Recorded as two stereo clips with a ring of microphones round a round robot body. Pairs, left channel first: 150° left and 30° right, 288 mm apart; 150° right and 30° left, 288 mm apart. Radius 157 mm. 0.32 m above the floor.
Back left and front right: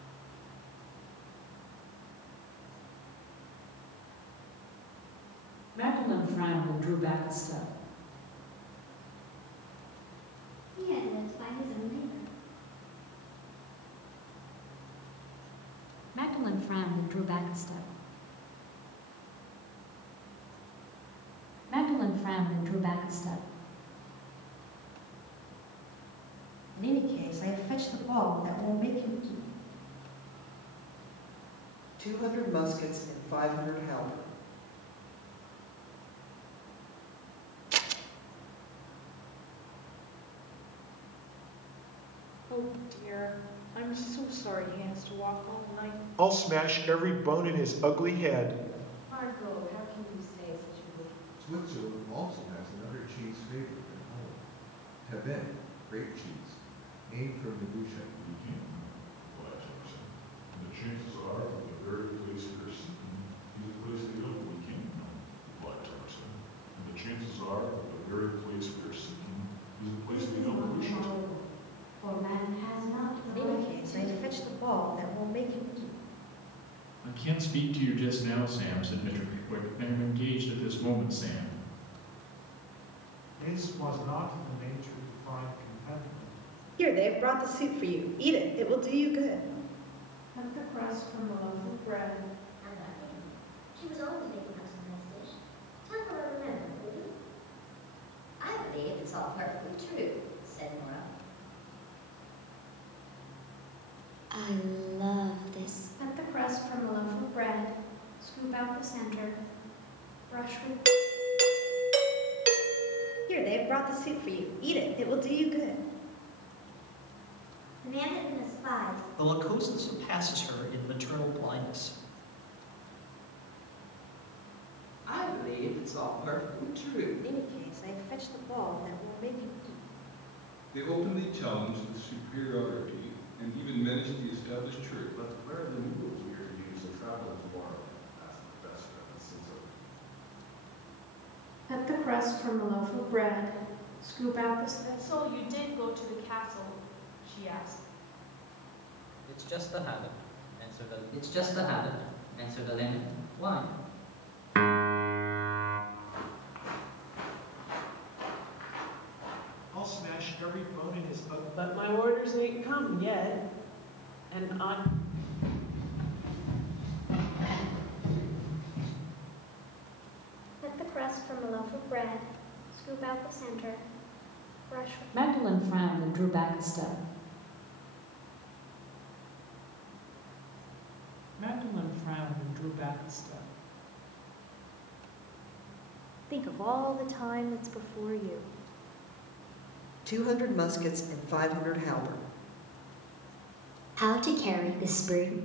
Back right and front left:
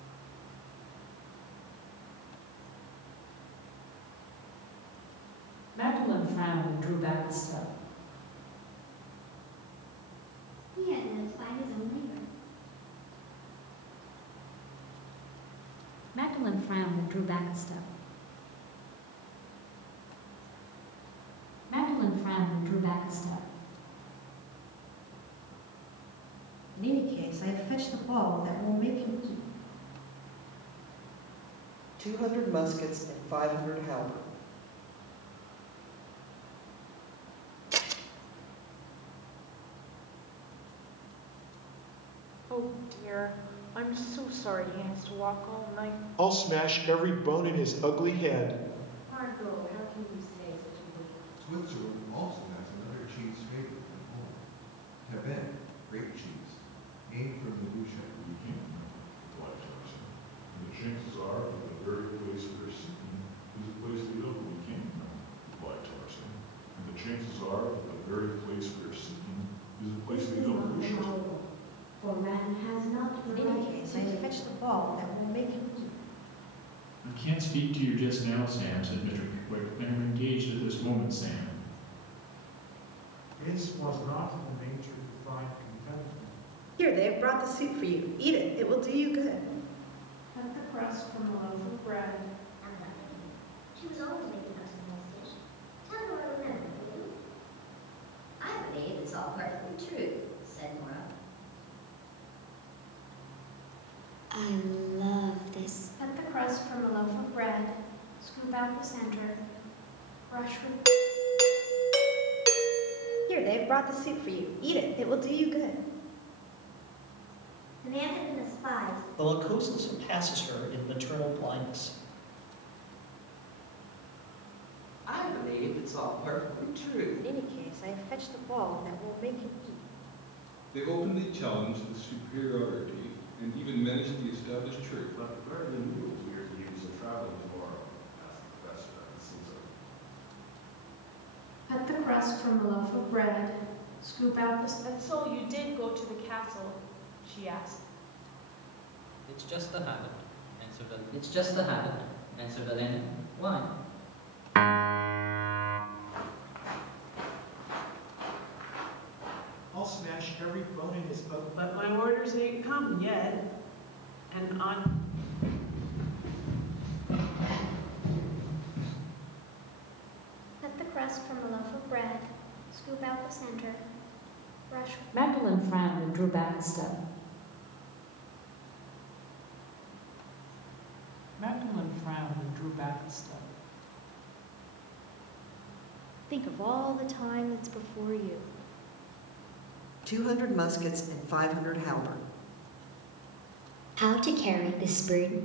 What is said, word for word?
Magdalene frowned and drew back a step. He had to spy his own labor. Magdalene frowned and drew back a step. Magdalene frowned and drew back a step. In any case, I fetched the ball that will make him keep. Two hundred muskets and five hundred halberd. Oh dear, I'm so sorry he has to walk all night. I'll smash every bone in his ugly head. Margot, how can you say such a good... Switzerland also has another cheese favorite at home. Taben, grape cheese, named from the Bouchon. Why, Thompson? And the chances are that the very place we are seeking is a place the elderly came from. Why, Thompson? And the chances are that the very place we are seeking is a place the elderly wished. For man has not the right case. I fetched the ball that will make him eat. I can't speak to you just now, Sam, said Mister Pickwick. I'm engaged at this moment, Sam. This was not in the nature to find contentment. Here, they have brought the soup for you. Eat it. It will do you good. Cut the crust from a loaf of bread. I'm not making it. She was always making us a nice dish. Tell her I remember, will you? I believe it's all perfectly true, said Nora. I love this. Cut the crust from a loaf of bread, scoop out the center, brush with... Here, they have brought the soup for you. Eat it. It will do you good. The man had been a spy. The Lycosa surpasses her in maternal blindness. I believe it's all perfectly true. In any case, I have fetched the ball that will make him eat. They openly challenged the superiority and even menaced the established church. But where are the mules we are to use to travel tomorrow? asked the professor at the scissor. Cut the crust from a loaf of bread, scoop out the... And so you did go to the castle, she asked. It's just a habit, answered Elena. It's just a habit, answered Elena. Why? I'll smash every bone in his boat. But my orders ain't come yet. And on... Cut the crust from a loaf of bread, scoop out the center, brush... Magdalene frowned and drew back a step. Magdalene frowned and drew back a step. Think of all the time that's before you. Two hundred muskets and five hundred halberd. How to carry the spring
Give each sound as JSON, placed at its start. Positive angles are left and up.
{"t": 5.8, "sound": "a woman speaking", "azimuth_deg": -150, "distance_m": 5.0}
{"t": 10.8, "sound": "a woman speaking", "azimuth_deg": -175, "distance_m": 4.0}
{"t": 16.1, "sound": "a woman speaking", "azimuth_deg": 170, "distance_m": 1.3}
{"t": 21.7, "sound": "a woman speaking", "azimuth_deg": -115, "distance_m": 3.0}
{"t": 26.8, "sound": "a woman speaking", "azimuth_deg": 170, "distance_m": 2.5}
{"t": 32.0, "sound": "a woman speaking", "azimuth_deg": 120, "distance_m": 1.7}
{"t": 37.7, "sound": "scissors", "azimuth_deg": -50, "distance_m": 0.6}
{"t": 42.5, "sound": "a woman speaking", "azimuth_deg": 110, "distance_m": 1.4}
{"t": 46.2, "sound": "a man speaking", "azimuth_deg": -105, "distance_m": 1.2}
{"t": 49.1, "sound": "a woman speaking", "azimuth_deg": 155, "distance_m": 4.0}
{"t": 51.4, "sound": "a man speaking", "azimuth_deg": -105, "distance_m": 2.5}
{"t": 58.1, "sound": "a man speaking", "azimuth_deg": 155, "distance_m": 4.0}
{"t": 64.4, "sound": "a man speaking", "azimuth_deg": 140, "distance_m": 3.5}
{"t": 70.1, "sound": "a woman speaking", "azimuth_deg": 145, "distance_m": 3.0}
{"t": 73.3, "sound": "a woman speaking", "azimuth_deg": -160, "distance_m": 1.8}
{"t": 77.0, "sound": "a man speaking", "azimuth_deg": 175, "distance_m": 3.0}
{"t": 83.4, "sound": "a man speaking", "azimuth_deg": 165, "distance_m": 3.5}
{"t": 86.8, "sound": "a woman speaking", "azimuth_deg": 15, "distance_m": 1.7}
{"t": 90.3, "sound": "a woman speaking", "azimuth_deg": -145, "distance_m": 2.5}
{"t": 92.6, "sound": "a woman speaking", "azimuth_deg": -115, "distance_m": 4.5}
{"t": 98.4, "sound": "a woman speaking", "azimuth_deg": 150, "distance_m": 4.5}
{"t": 104.3, "sound": "a woman speaking", "azimuth_deg": 10, "distance_m": 1.2}
{"t": 106.0, "sound": "a woman speaking", "azimuth_deg": -150, "distance_m": 3.0}
{"t": 110.8, "sound": "a doorbell", "azimuth_deg": -80, "distance_m": 1.7}
{"t": 113.3, "sound": "a woman speaking", "azimuth_deg": 150, "distance_m": 1.4}
{"t": 117.8, "sound": "a woman speaking", "azimuth_deg": -170, "distance_m": 4.5}
{"t": 119.2, "sound": "a man speaking", "azimuth_deg": 145, "distance_m": 1.8}
{"t": 125.1, "sound": "a woman speaking", "azimuth_deg": -155, "distance_m": 3.5}
{"t": 127.2, "sound": "a woman speaking", "azimuth_deg": 115, "distance_m": 1.4}
{"t": 130.7, "sound": "a man speaking", "azimuth_deg": 180, "distance_m": 4.5}
{"t": 135.2, "sound": "a man speaking", "azimuth_deg": -175, "distance_m": 4.0}
{"t": 141.7, "sound": "a woman speaking", "azimuth_deg": -110, "distance_m": 3.5}
{"t": 144.8, "sound": "a woman speaking", "azimuth_deg": 115, "distance_m": 1.8}
{"t": 149.3, "sound": "a man speaking", "azimuth_deg": 80, "distance_m": 1.6}
{"t": 151.1, "sound": "a man speaking", "azimuth_deg": 175, "distance_m": 4.0}
{"t": 154.6, "sound": "a piano", "azimuth_deg": 30, "distance_m": 0.9}
{"t": 155.9, "sound": "footsteps", "azimuth_deg": -135, "distance_m": 1.6}
{"t": 159.7, "sound": "a man speaking", "azimuth_deg": 145, "distance_m": 4.5}
{"t": 161.6, "sound": "a woman speaking", "azimuth_deg": -140, "distance_m": 1.9}
{"t": 164.8, "sound": "running footsteps", "azimuth_deg": 135, "distance_m": 2.5}
{"t": 170.6, "sound": "a woman speaking", "azimuth_deg": 70, "distance_m": 1.3}
{"t": 175.1, "sound": "a woman speaking", "azimuth_deg": -85, "distance_m": 1.4}
{"t": 181.4, "sound": "a woman speaking", "azimuth_deg": -55, "distance_m": 1.5}
{"t": 186.3, "sound": "a woman speaking", "azimuth_deg": 40, "distance_m": 0.9}
{"t": 190.1, "sound": "a woman speaking", "azimuth_deg": -165, "distance_m": 1.2}
{"t": 194.0, "sound": "a woman speaking", "azimuth_deg": 40, "distance_m": 1.4}